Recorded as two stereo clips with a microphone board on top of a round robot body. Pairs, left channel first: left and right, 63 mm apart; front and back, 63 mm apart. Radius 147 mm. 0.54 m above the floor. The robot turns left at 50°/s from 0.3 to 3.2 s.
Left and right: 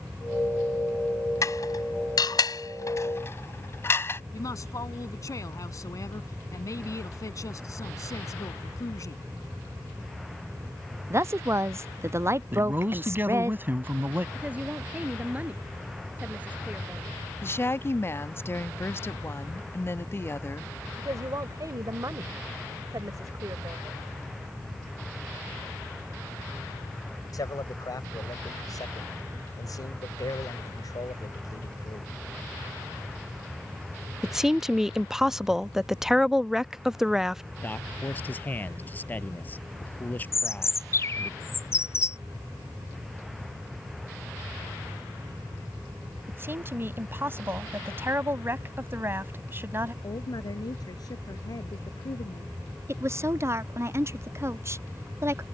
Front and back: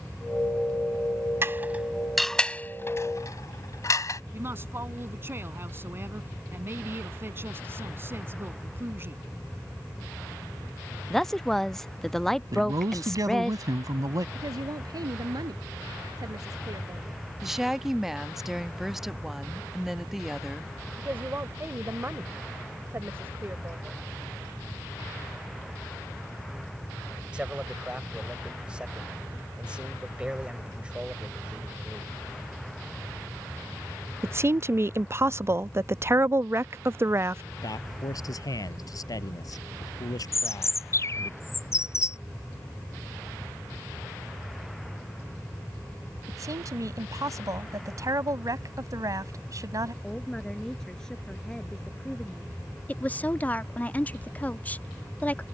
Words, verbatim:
We must follow the trail, howsoever, and maybe it'll fetch us to some sensible conclusion. Thus it was that the light broke and rose together spread with him from the lake. Because you won't pay me the money, said Missus Clearboat. The Shaggy Man, staring first at one and then at the other. Because you won't pay me the money, said Missus Clearboat. Several of the craft were lifted separately and seemed but barely under the control of their defeated crew. It seemed to me impossible that the terrible wreck of the raft... Doc forced his hand to steadiness, a foolish cry, and it... It seemed to me impossible that the terrible wreck of the raft should not have... Old Mother Nature shook her head disapprovingly. It was so dark when I entered the coach that I could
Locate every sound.
1.4 s dishes clattering: 130° left; by 4.2 s 40° left
4.3 s a woman speaking: 125° left
11.1 s a woman speaking: 80° right
12.5 s a man speaking: 150° right
14.3 s a woman speaking: 155° right
17.4 s a woman speaking: 95° left
21.0 s a woman speaking: 125° right
27.3 s a man speaking: 105° left
34.2 s a woman speaking: 170° right
37.6 s a man speaking: 25° left
40.3 s a bird: 45° left
46.3 s a woman speaking: 145° right
50.0 s a woman speaking: 80° left
52.9 s a woman speaking: 60° right